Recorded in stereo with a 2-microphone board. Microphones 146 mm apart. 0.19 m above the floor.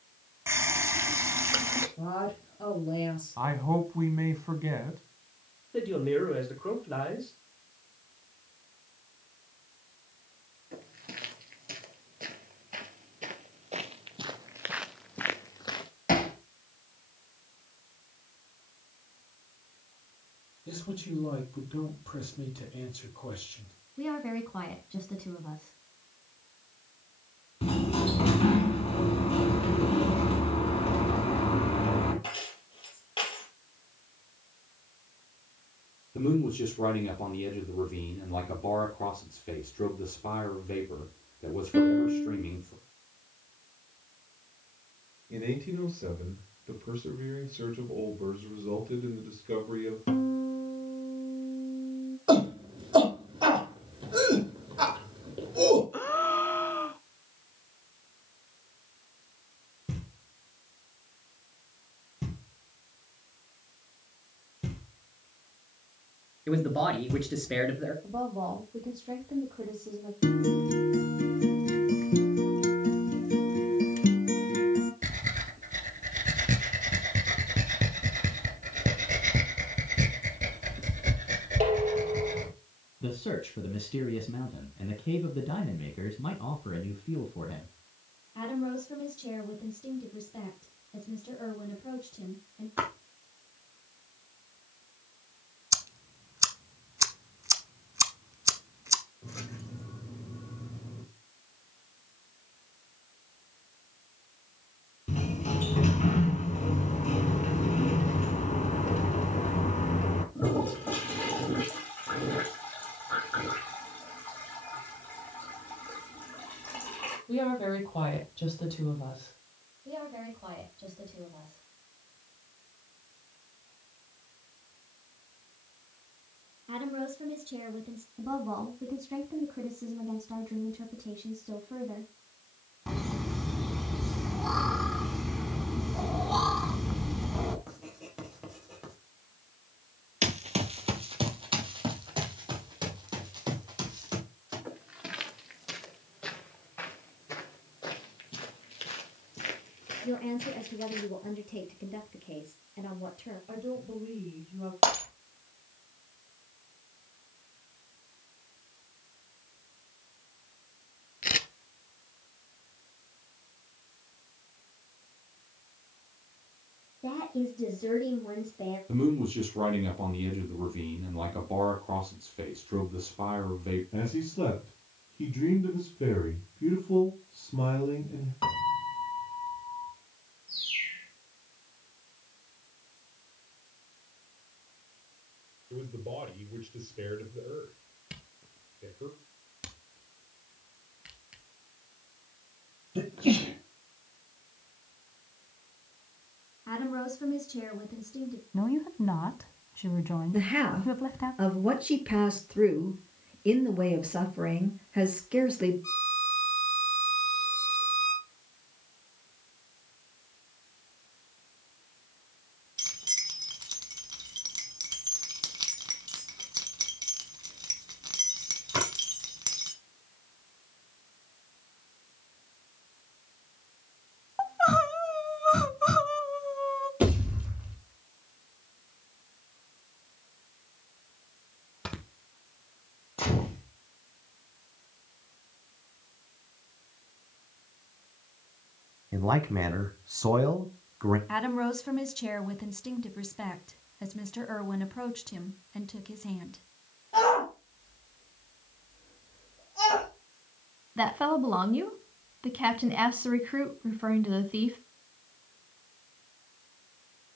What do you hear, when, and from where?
0.5 s a running tap: 20° right (ahead or behind), 0.7 m
2.0 s a woman speaking: 35° left (ahead or behind), 4.5 m
3.4 s a man speaking: 20° right (ahead or behind), 1.2 m
5.7 s a man speaking: 5° left (ahead or behind), 5 m
10.7 s footsteps: 85° right, 3 m; by 15.9 s 35° left (ahead or behind), 1.2 m
16.1 s hammering: 70° left (ahead or behind), 2.5 m
20.7 s a man speaking: 35° left (ahead or behind), 5.5 m
24.0 s a woman speaking: 10° left (ahead or behind), 1.7 m
27.6 s a sliding door: 45° left (ahead or behind), 2 m
32.2 s keys jangling: 35° left (ahead or behind), 3 m
36.1 s a man speaking: 70° left (ahead or behind), 4 m
41.7 s a piano: 15° right (ahead or behind), 4.5 m
45.3 s a man speaking: 65° right (ahead or behind), 3.5 m
50.1 s a guitar: 55° left (ahead or behind), 1.2 m
52.3 s a shout: 35° right (ahead or behind), 3 m
55.9 s a gasp: 15° left (ahead or behind), 0.6 m
59.9 s knocking: centre (ahead or behind), 5 m
66.5 s a man speaking: centre (ahead or behind), 2.5 m
68.0 s a woman speaking: 30° right (ahead or behind), 6 m
70.2 s a guitar: 65° left (ahead or behind), 1.0 m
75.0 s breathing: 65° right (ahead or behind), 1.4 m
81.6 s dishes clattering: 60° right (ahead or behind), 4.5 m
83.0 s a man speaking: 45° left (ahead or behind), 1.4 m
88.3 s a woman speaking: 30° left (ahead or behind), 5.5 m
92.8 s a splash: 15° right (ahead or behind), 2 m
95.7 s ticking: 20° right (ahead or behind), 0.8 m
99.2 s a splash: 20° left (ahead or behind), 6 m
105.1 s a sliding door: 55° left (ahead or behind), 1.1 m
110.3 s a toilet flushing: 15° left (ahead or behind), 6 m
117.3 s a woman speaking: 40° left (ahead or behind), 6 m
119.8 s a woman speaking: 30° right (ahead or behind), 6.5 m
126.7 s a woman speaking: 40° right (ahead or behind), 2.5 m
128.2 s a woman speaking: 20° right (ahead or behind), 1.8 m
132.9 s laughter: centre (ahead or behind), 2.0 m
137.7 s writing: 5° right (ahead or behind), 5 m
140.2 s running footsteps: 55° right (ahead or behind), 1.1 m; by 144.6 s 30° right (ahead or behind), 5 m
144.7 s footsteps: 10° right (ahead or behind), 3.5 m; by 151.0 s 65° left (ahead or behind), 3.5 m
150.0 s a woman speaking: 70° left (ahead or behind), 3 m
153.5 s a woman speaking: 55° right (ahead or behind), 4.5 m
154.8 s breaking glass: 50° right (ahead or behind), 5 m
161.2 s a camera shutter: 65° left (ahead or behind), 0.5 m
167.0 s a woman speaking: 30° left (ahead or behind), 3.5 m
168.9 s a man speaking: 40° right (ahead or behind), 3 m
173.9 s a man speaking: 45° left (ahead or behind), 3.5 m
178.4 s a piano: 35° left (ahead or behind), 0.9 m
180.5 s a bird: 40° right (ahead or behind), 4.5 m
185.7 s a man speaking: 65° right (ahead or behind), 4 m
188.1 s a camera shutter: 5° right (ahead or behind), 1.6 m
192.9 s a sneeze: 40° right (ahead or behind), 3.5 m
196.7 s a woman speaking: 25° left (ahead or behind), 2.5 m
198.5 s a woman speaking: 15° left (ahead or behind), 1.0 m
200.3 s a woman speaking: 10° right (ahead or behind), 2.5 m
205.8 s a violin: 25° left (ahead or behind), 4.5 m
212.8 s keys jangling: 30° right (ahead or behind), 1.4 m
218.7 s a splash: 20° right (ahead or behind), 6 m
224.4 s crying: 5° left (ahead or behind), 0.6 m
227.0 s a pop: 10° right (ahead or behind), 4 m
231.8 s snoring: 5° left (ahead or behind), 1.2 m
233.2 s a gunshot: 40° left (ahead or behind), 3 m
239.1 s a man speaking: 25° right (ahead or behind), 1.1 m
241.3 s a woman speaking: 5° left (ahead or behind), 1.0 m
247.1 s a shout: 40° left (ahead or behind), 5.5 m
251.0 s a woman speaking: 10° right (ahead or behind), 1.3 m